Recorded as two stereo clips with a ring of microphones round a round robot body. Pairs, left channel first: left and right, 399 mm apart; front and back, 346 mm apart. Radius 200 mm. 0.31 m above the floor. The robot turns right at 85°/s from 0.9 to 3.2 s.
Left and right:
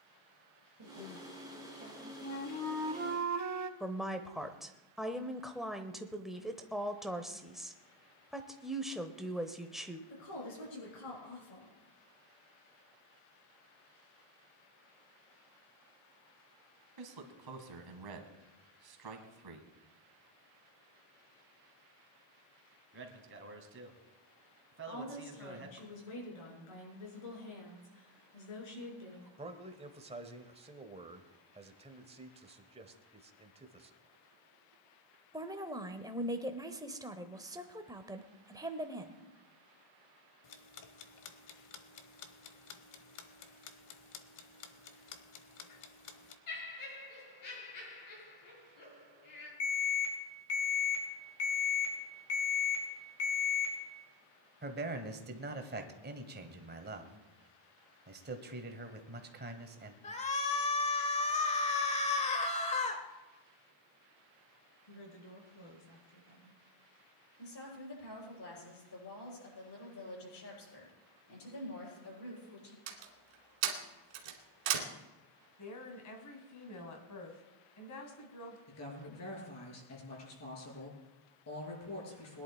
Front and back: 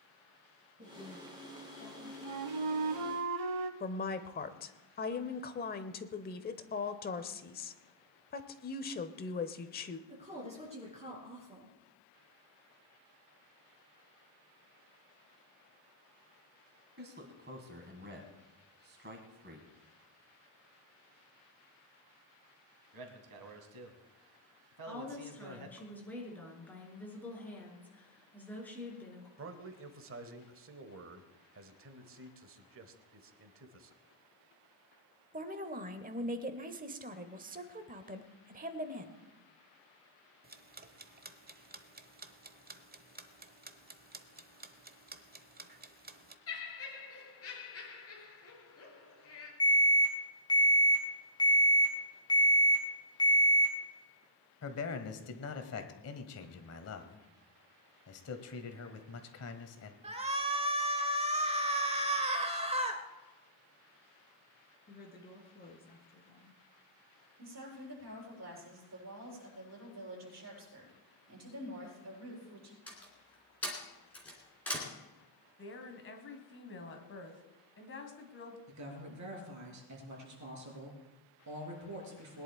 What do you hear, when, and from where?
0.8 s a woman speaking: 115° right, 2 m; by 2.1 s 15° right, 2 m
2.2 s a flute: 135° left, 0.7 m; by 3.7 s 140° right, 0.7 m
3.8 s a woman speaking: straight ahead, 0.9 m
10.1 s a woman speaking: 110° left, 5.5 m
17.0 s a man speaking: 115° right, 2.5 m
22.9 s a man speaking: 145° right, 2.5 m
24.9 s a woman speaking: 85° left, 5.5 m
29.4 s a man speaking: 155° right, 1.1 m
35.3 s a woman speaking: 160° right, 1.0 m
40.4 s ticking: 120° left, 1.1 m
46.5 s laughter: 50° left, 7 m
49.6 s an alarm: 75° left, 5 m
54.6 s a man speaking: 30° right, 1.6 m
60.0 s a shout: 135° left, 1.3 m
64.9 s a woman speaking: 65° left, 4 m
67.4 s a woman speaking: 140° left, 8 m
72.9 s a door slam: 85° right, 2.5 m
75.6 s a woman speaking: 50° left, 3 m
78.7 s a woman speaking: 140° left, 5.5 m